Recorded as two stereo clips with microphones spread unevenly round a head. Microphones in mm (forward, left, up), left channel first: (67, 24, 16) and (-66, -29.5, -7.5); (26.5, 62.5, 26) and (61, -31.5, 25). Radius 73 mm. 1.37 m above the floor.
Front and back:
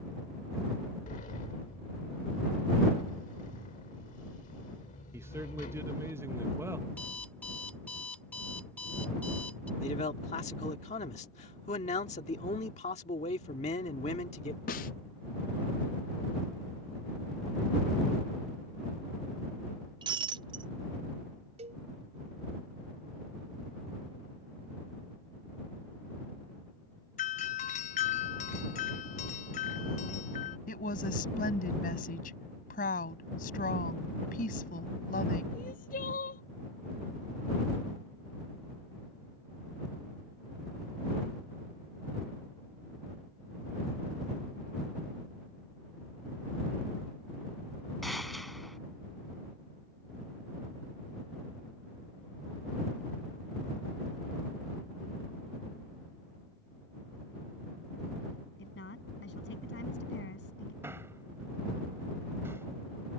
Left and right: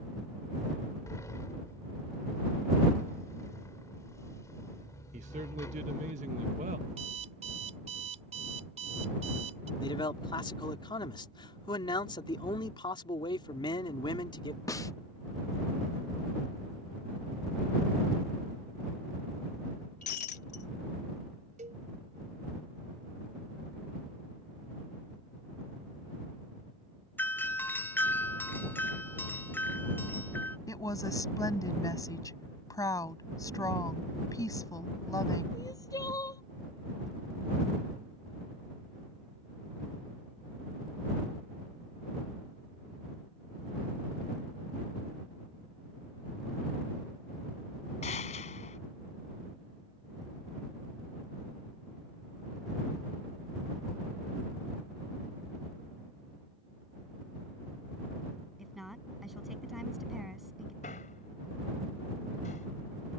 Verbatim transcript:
He certainly did amazingly well. They developed classical economists who announced that the only possible way for men and women to get It was a splendid message, proud, strong, peaceful, loving. Please don't. If not, I shall take the Times to Paris and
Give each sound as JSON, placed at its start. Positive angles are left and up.
{"t": 1.1, "sound": "a sliding door", "azimuth_deg": 55}
{"t": 5.1, "sound": "a man speaking", "azimuth_deg": -80}
{"t": 6.9, "sound": "an alarm clock", "azimuth_deg": -55}
{"t": 9.8, "sound": "a man speaking", "azimuth_deg": 70}
{"t": 14.7, "sound": "a snare drum", "azimuth_deg": 55}
{"t": 20.0, "sound": "breaking glass", "azimuth_deg": 140}
{"t": 21.6, "sound": "a cowbell", "azimuth_deg": -105}
{"t": 27.2, "sound": "a doorbell", "azimuth_deg": 45}
{"t": 30.7, "sound": "a woman speaking", "azimuth_deg": 55}
{"t": 35.5, "sound": "crying", "azimuth_deg": 55}
{"t": 48.0, "sound": "a gunshot", "azimuth_deg": 110}
{"t": 58.6, "sound": "a woman speaking", "azimuth_deg": 20}
{"t": 60.8, "sound": "a man speaking", "azimuth_deg": 125}